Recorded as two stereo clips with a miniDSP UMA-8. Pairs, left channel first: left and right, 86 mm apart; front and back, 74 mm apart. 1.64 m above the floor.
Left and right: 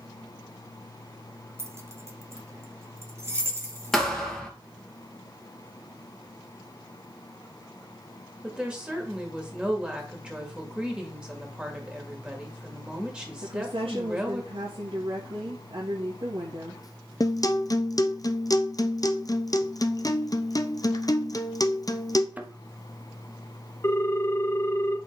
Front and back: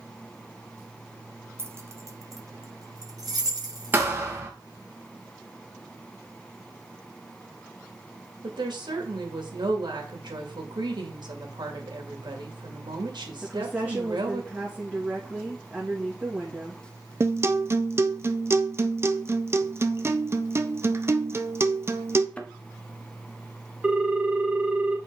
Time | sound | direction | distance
1.6 | keys jangling | 140° right | 0.8 m
3.9 | a thud | 170° left | 1.7 m
8.4 | a woman speaking | 170° right | 2 m
13.4 | a woman speaking | 100° right | 2.5 m
17.2 | a guitar | 130° left | 0.6 m
22.4 | a thud | 45° right | 0.9 m
23.8 | a ringtone | 115° left | 0.7 m